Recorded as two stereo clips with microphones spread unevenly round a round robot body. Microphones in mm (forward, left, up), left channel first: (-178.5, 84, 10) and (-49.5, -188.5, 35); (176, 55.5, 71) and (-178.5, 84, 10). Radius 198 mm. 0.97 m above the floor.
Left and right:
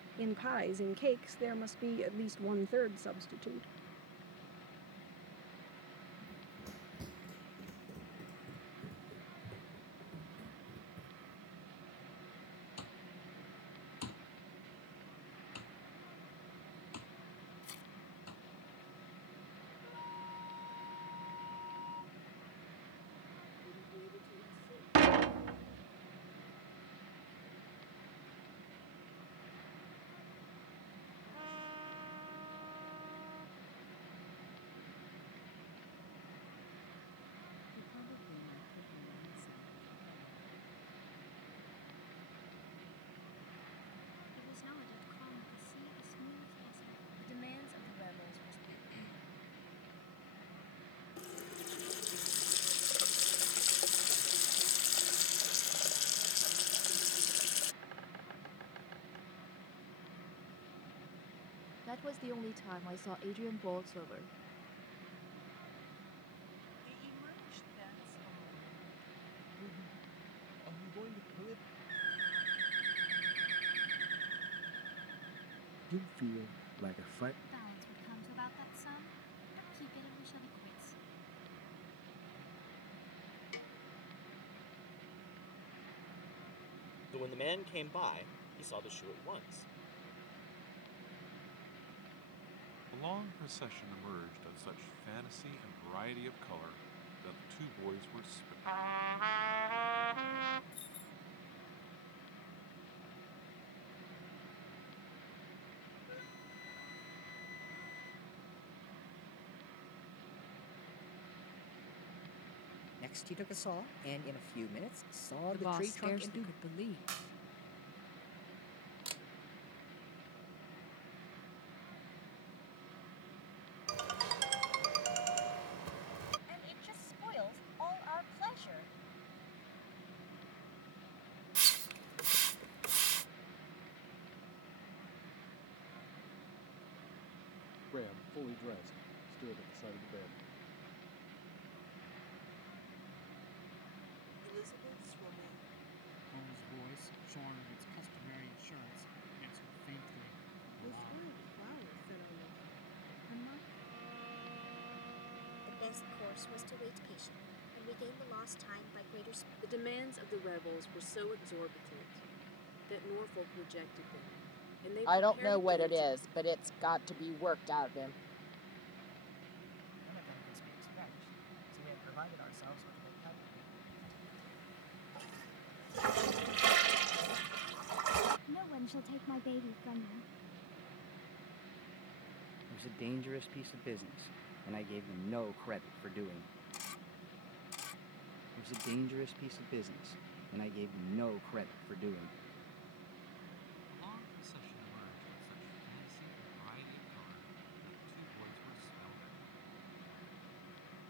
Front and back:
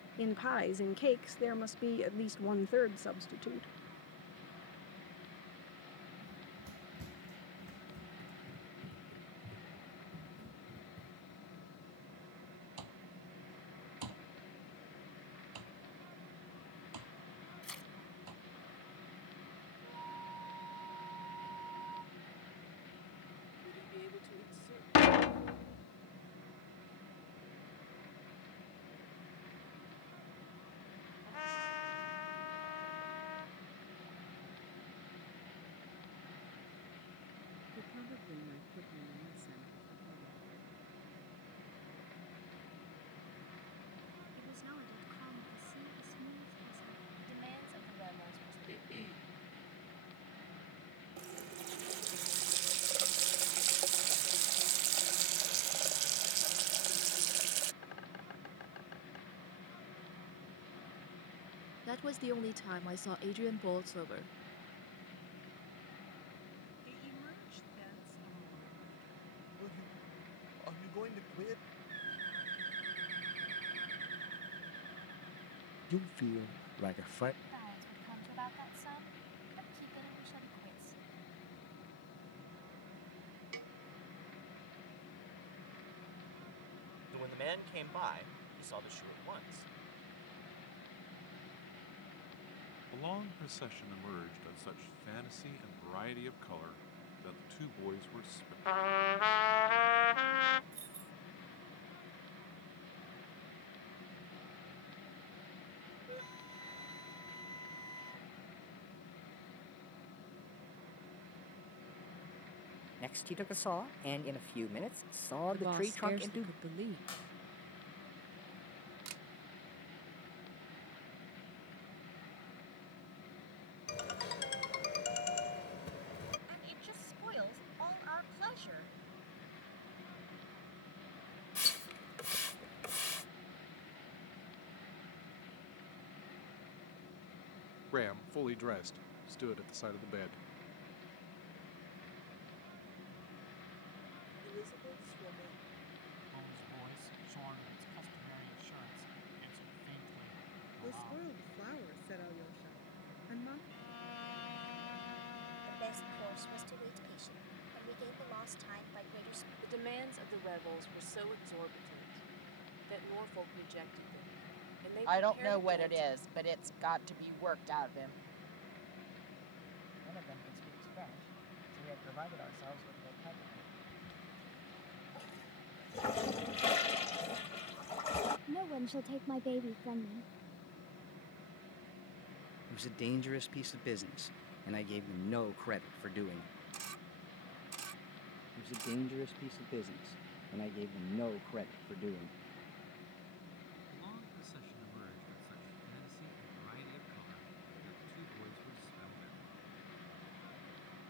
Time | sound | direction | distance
0.2 | a woman speaking | 40° right | ?
6.2 | running footsteps | 150° right | ?
12.8 | an alarm clock | 150° left | ?
17.6 | tearing paper | 80° left | ?
19.8 | a flute | 150° left | ?
23.6 | a woman speaking | 40° left | ?
24.9 | dishes clattering | 40° right | ?
31.3 | a trumpet | 15° left | ?
37.8 | a woman speaking | 120° left | ?
44.4 | a woman speaking | 135° left | ?
47.2 | a woman speaking | 175° left | ?
48.7 | a cough | 65° left | ?
51.2 | a running tap | 170° left | ?
57.8 | a bird | 45° right | ?
61.9 | a woman speaking | 40° left | ?
66.8 | a woman speaking | 60° right | ?
69.6 | a man speaking | 10° left | ?
71.9 | a bird | 130° right | ?
75.9 | a man speaking | 20° right | ?
77.4 | a woman speaking | 155° left | ?
83.5 | a cowbell | 135° left | ?
87.1 | a man speaking | 175° right | ?
92.9 | a man speaking | 55° right | ?
98.7 | a trumpet | 20° right | ?
100.7 | keys jangling | 140° left | ?
106.1 | a flute | 100° left | ?
113.0 | a man speaking | 90° left | ?
115.5 | a woman speaking | 130° left | ?
117.1 | a clap | 85° right | ?
119.0 | a camera shutter | 140° right | ?
123.9 | a ringtone | 70° right | ?
126.5 | a woman speaking | 125° left | ?
131.6 | a splash | 90° right | ?
137.9 | a man speaking | 40° left | ?
144.4 | a woman speaking | 75° right | ?
146.3 | a man speaking | 175° left | ?
150.8 | a woman speaking | 55° left | ?
153.7 | a violin | 10° left | ?
155.7 | a woman speaking | 160° left | ?
159.6 | a woman speaking | 165° left | ?
165.1 | a woman speaking | 170° right | ?
170.1 | a man speaking | 95° right | ?
173.9 | a toilet flushing | 80° right | ?
178.5 | a woman speaking | 100° left | ?
182.7 | a man speaking | 25° left | ?
186.7 | a camera shutter | 130° left | ?
188.6 | a man speaking | 85° right | ?
193.9 | a man speaking | 65° right | ?